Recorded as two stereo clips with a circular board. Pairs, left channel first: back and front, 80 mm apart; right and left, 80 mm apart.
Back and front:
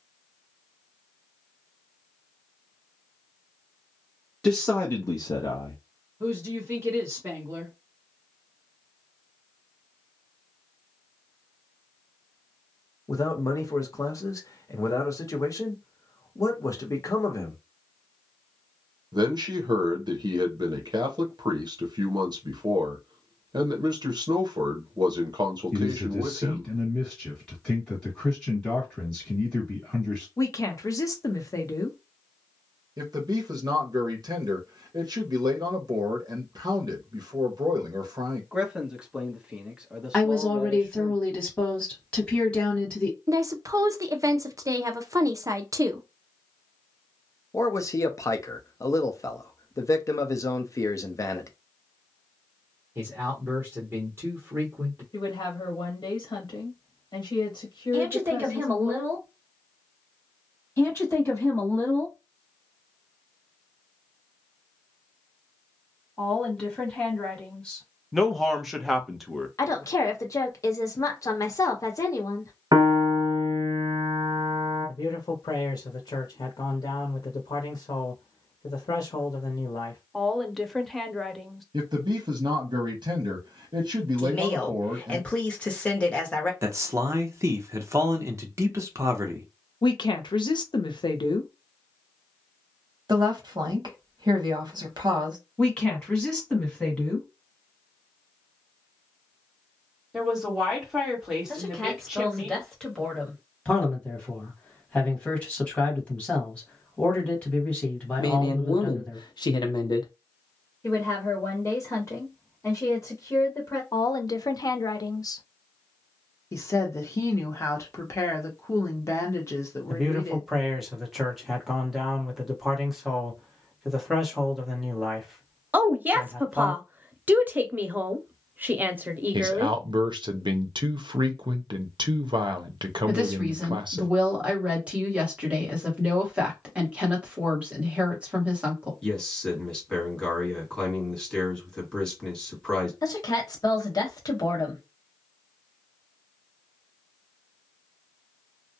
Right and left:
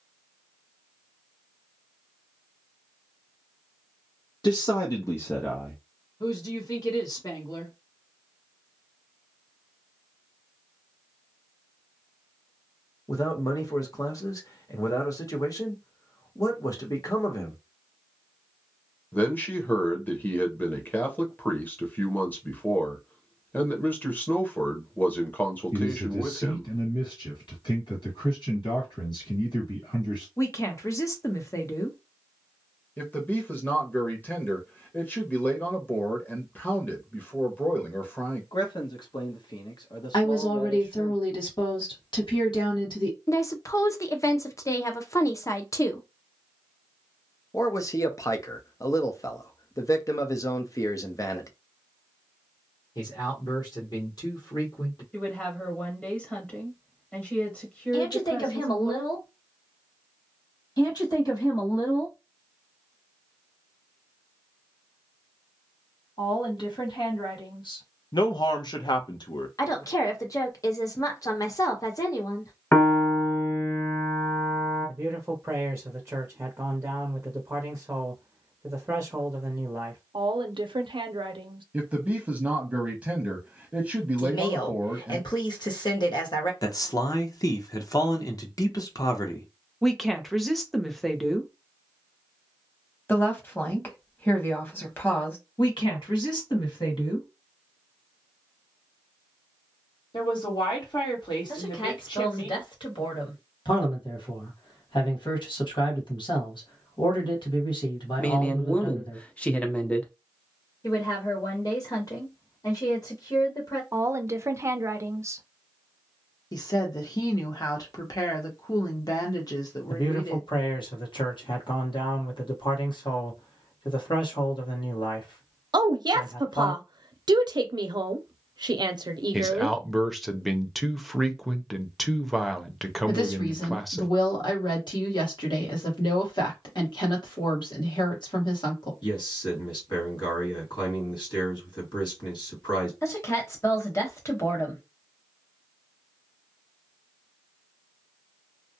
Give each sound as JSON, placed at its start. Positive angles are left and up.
{"t": 4.4, "sound": "a man speaking", "azimuth_deg": -95, "distance_m": 0.7}
{"t": 6.2, "sound": "a woman speaking", "azimuth_deg": -55, "distance_m": 1.2}
{"t": 13.1, "sound": "a man speaking", "azimuth_deg": -135, "distance_m": 0.9}
{"t": 19.1, "sound": "a man speaking", "azimuth_deg": -20, "distance_m": 0.7}
{"t": 25.7, "sound": "a man speaking", "azimuth_deg": -100, "distance_m": 1.4}
{"t": 30.4, "sound": "a woman speaking", "azimuth_deg": -140, "distance_m": 0.7}
{"t": 33.0, "sound": "a man speaking", "azimuth_deg": -25, "distance_m": 0.8}
{"t": 38.5, "sound": "a man speaking", "azimuth_deg": -80, "distance_m": 0.8}
{"t": 40.1, "sound": "a woman speaking", "azimuth_deg": -105, "distance_m": 1.4}
{"t": 43.3, "sound": "a woman speaking", "azimuth_deg": -40, "distance_m": 0.5}
{"t": 47.5, "sound": "a man speaking", "azimuth_deg": -135, "distance_m": 0.5}
{"t": 53.0, "sound": "a man speaking", "azimuth_deg": -55, "distance_m": 1.0}
{"t": 55.1, "sound": "a woman speaking", "azimuth_deg": -170, "distance_m": 1.0}
{"t": 57.9, "sound": "a woman speaking", "azimuth_deg": -60, "distance_m": 1.1}
{"t": 60.8, "sound": "a woman speaking", "azimuth_deg": -120, "distance_m": 1.2}
{"t": 66.2, "sound": "a woman speaking", "azimuth_deg": -105, "distance_m": 1.4}
{"t": 68.1, "sound": "a man speaking", "azimuth_deg": -90, "distance_m": 0.5}
{"t": 69.6, "sound": "a woman speaking", "azimuth_deg": -135, "distance_m": 0.8}
{"t": 72.7, "sound": "a piano", "azimuth_deg": -30, "distance_m": 1.3}
{"t": 74.9, "sound": "a man speaking", "azimuth_deg": 160, "distance_m": 0.6}
{"t": 80.1, "sound": "a woman speaking", "azimuth_deg": 90, "distance_m": 0.6}
{"t": 81.7, "sound": "a man speaking", "azimuth_deg": 15, "distance_m": 0.6}
{"t": 84.2, "sound": "a woman speaking", "azimuth_deg": -105, "distance_m": 1.1}
{"t": 86.6, "sound": "a man speaking", "azimuth_deg": -50, "distance_m": 0.7}
{"t": 89.8, "sound": "a woman speaking", "azimuth_deg": 180, "distance_m": 0.6}
{"t": 93.1, "sound": "a woman speaking", "azimuth_deg": -25, "distance_m": 1.0}
{"t": 95.6, "sound": "a woman speaking", "azimuth_deg": -100, "distance_m": 1.5}
{"t": 100.1, "sound": "a woman speaking", "azimuth_deg": -85, "distance_m": 1.3}
{"t": 101.5, "sound": "a woman speaking", "azimuth_deg": -100, "distance_m": 1.4}
{"t": 103.7, "sound": "a man speaking", "azimuth_deg": -105, "distance_m": 1.3}
{"t": 108.2, "sound": "a man speaking", "azimuth_deg": -165, "distance_m": 0.6}
{"t": 110.8, "sound": "a woman speaking", "azimuth_deg": -120, "distance_m": 1.0}
{"t": 113.9, "sound": "a woman speaking", "azimuth_deg": 145, "distance_m": 0.5}
{"t": 116.5, "sound": "a woman speaking", "azimuth_deg": -130, "distance_m": 0.8}
{"t": 119.9, "sound": "a man speaking", "azimuth_deg": -85, "distance_m": 1.0}
{"t": 125.7, "sound": "a woman speaking", "azimuth_deg": 65, "distance_m": 0.5}
{"t": 129.3, "sound": "a man speaking", "azimuth_deg": 0, "distance_m": 0.5}
{"t": 133.1, "sound": "a woman speaking", "azimuth_deg": -75, "distance_m": 1.2}
{"t": 139.0, "sound": "a man speaking", "azimuth_deg": -100, "distance_m": 1.6}
{"t": 143.0, "sound": "a woman speaking", "azimuth_deg": -145, "distance_m": 1.0}